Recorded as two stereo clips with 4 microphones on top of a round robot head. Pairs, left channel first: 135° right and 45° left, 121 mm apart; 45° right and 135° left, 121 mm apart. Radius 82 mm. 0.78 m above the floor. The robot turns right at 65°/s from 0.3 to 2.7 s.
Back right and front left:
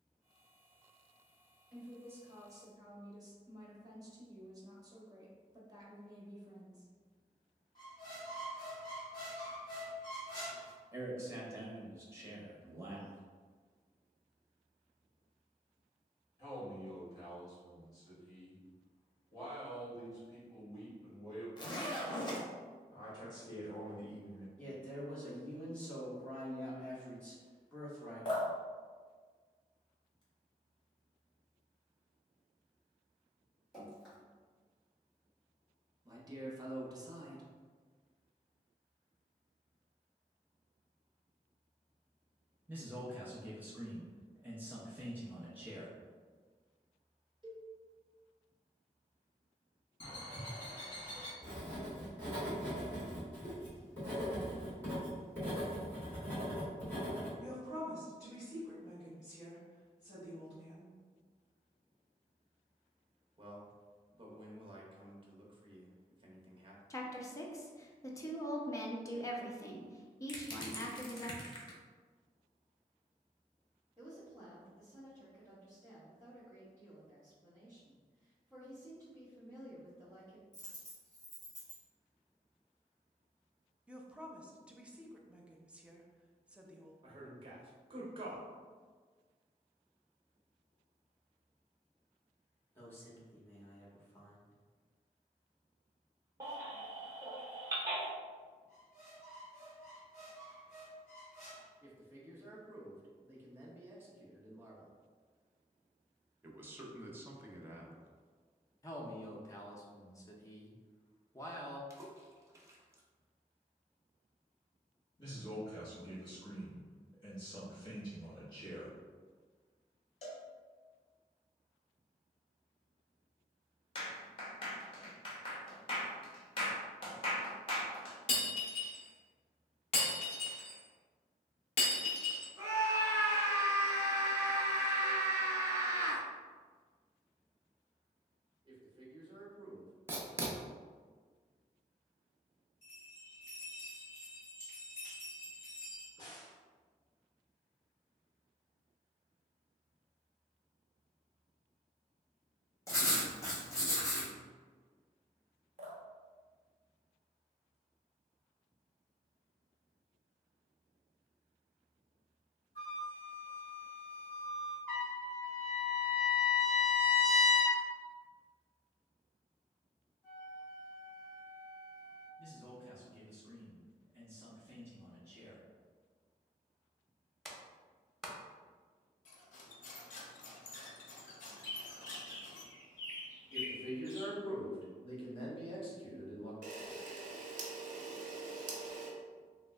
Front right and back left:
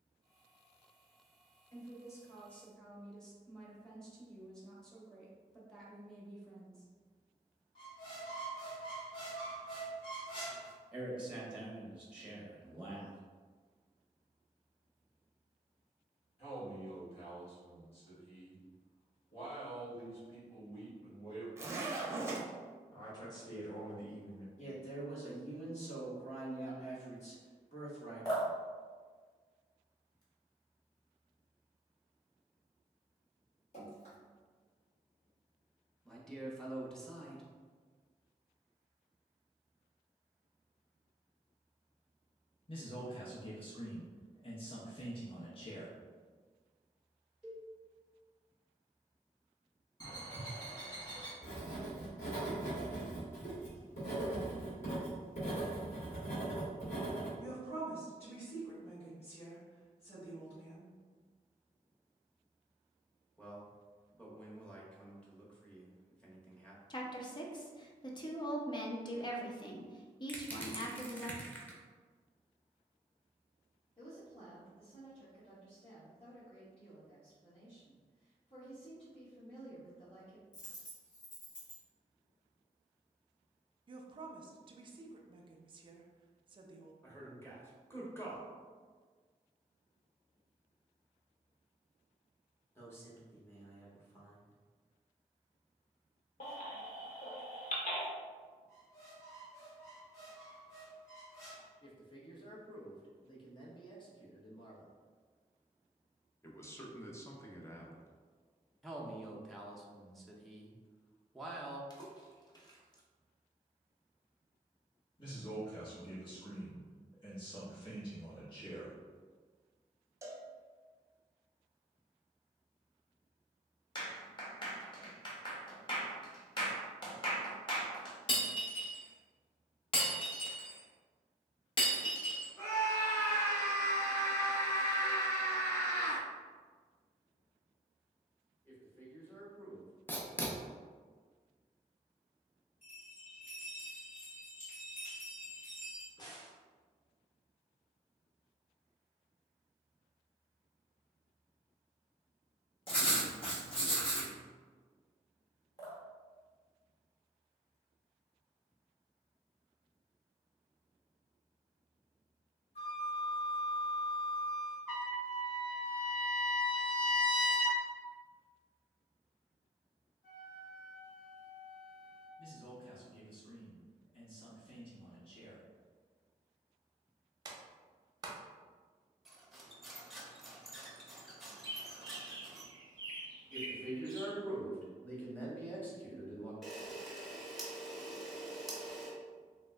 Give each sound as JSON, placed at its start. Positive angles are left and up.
{"t": 1.7, "sound": "a woman speaking", "azimuth_deg": -30, "distance_m": 1.0}
{"t": 7.8, "sound": "a squeak", "azimuth_deg": -80, "distance_m": 0.8}
{"t": 10.9, "sound": "a man speaking", "azimuth_deg": 65, "distance_m": 0.9}
{"t": 16.4, "sound": "a man speaking", "azimuth_deg": -75, "distance_m": 1.9}
{"t": 21.6, "sound": "a zipper", "azimuth_deg": -165, "distance_m": 0.7}
{"t": 22.9, "sound": "a man speaking", "azimuth_deg": -90, "distance_m": 1.0}
{"t": 24.6, "sound": "a man speaking", "azimuth_deg": -55, "distance_m": 1.6}
{"t": 28.2, "sound": "dripping", "azimuth_deg": -95, "distance_m": 1.2}
{"t": 33.7, "sound": "dripping", "azimuth_deg": -40, "distance_m": 1.9}
{"t": 36.0, "sound": "a man speaking", "azimuth_deg": 35, "distance_m": 0.9}
{"t": 42.7, "sound": "a man speaking", "azimuth_deg": -25, "distance_m": 0.6}
{"t": 47.4, "sound": "a cowbell", "azimuth_deg": 55, "distance_m": 1.0}
{"t": 50.0, "sound": "a bird", "azimuth_deg": -95, "distance_m": 1.6}
{"t": 51.4, "sound": "writing", "azimuth_deg": -55, "distance_m": 2.0}
{"t": 57.4, "sound": "a woman speaking", "azimuth_deg": -75, "distance_m": 1.8}
{"t": 63.4, "sound": "a man speaking", "azimuth_deg": 30, "distance_m": 0.9}
{"t": 66.9, "sound": "a woman speaking", "azimuth_deg": -80, "distance_m": 0.6}
{"t": 70.3, "sound": "crushing", "azimuth_deg": -115, "distance_m": 0.8}
{"t": 74.0, "sound": "a woman speaking", "azimuth_deg": -65, "distance_m": 1.5}
{"t": 80.5, "sound": "a dropped coin", "azimuth_deg": -55, "distance_m": 1.4}
{"t": 83.9, "sound": "a woman speaking", "azimuth_deg": 125, "distance_m": 0.6}
{"t": 87.0, "sound": "a man speaking", "azimuth_deg": 20, "distance_m": 1.1}
{"t": 92.8, "sound": "a man speaking", "azimuth_deg": -85, "distance_m": 1.1}
{"t": 96.4, "sound": "a baby crying", "azimuth_deg": -20, "distance_m": 0.6}
{"t": 98.7, "sound": "a squeak", "azimuth_deg": -110, "distance_m": 1.0}
{"t": 101.8, "sound": "a man speaking", "azimuth_deg": -20, "distance_m": 0.7}
{"t": 106.4, "sound": "a man speaking", "azimuth_deg": -5, "distance_m": 0.6}
{"t": 108.8, "sound": "a man speaking", "azimuth_deg": -135, "distance_m": 0.6}
{"t": 111.9, "sound": "a splash", "azimuth_deg": -10, "distance_m": 0.7}
{"t": 115.2, "sound": "a man speaking", "azimuth_deg": -85, "distance_m": 1.9}
{"t": 120.2, "sound": "a cowbell", "azimuth_deg": -160, "distance_m": 0.6}
{"t": 124.0, "sound": "a clap", "azimuth_deg": -95, "distance_m": 0.9}
{"t": 128.3, "sound": "breaking glass", "azimuth_deg": -95, "distance_m": 0.6}
{"t": 132.6, "sound": "a scream", "azimuth_deg": 0, "distance_m": 1.1}
{"t": 138.7, "sound": "a man speaking", "azimuth_deg": 20, "distance_m": 1.1}
{"t": 140.1, "sound": "writing", "azimuth_deg": 5, "distance_m": 0.5}
{"t": 142.8, "sound": "a bell", "azimuth_deg": -75, "distance_m": 1.8}
{"t": 146.2, "sound": "a crack", "azimuth_deg": -90, "distance_m": 0.9}
{"t": 152.9, "sound": "writing", "azimuth_deg": -75, "distance_m": 1.4}
{"t": 155.8, "sound": "dripping", "azimuth_deg": 10, "distance_m": 0.9}
{"t": 162.8, "sound": "a flute", "azimuth_deg": -80, "distance_m": 1.7}
{"t": 164.9, "sound": "a trumpet", "azimuth_deg": -55, "distance_m": 1.5}
{"t": 170.2, "sound": "a flute", "azimuth_deg": -35, "distance_m": 1.7}
{"t": 172.4, "sound": "a man speaking", "azimuth_deg": -25, "distance_m": 1.7}
{"t": 177.4, "sound": "a clap", "azimuth_deg": 135, "distance_m": 0.8}
{"t": 179.2, "sound": "cutlery clinking", "azimuth_deg": -135, "distance_m": 0.6}
{"t": 181.6, "sound": "a bird", "azimuth_deg": 170, "distance_m": 0.9}
{"t": 183.5, "sound": "a man speaking", "azimuth_deg": -120, "distance_m": 0.9}
{"t": 186.6, "sound": "a camera shutter", "azimuth_deg": 45, "distance_m": 0.7}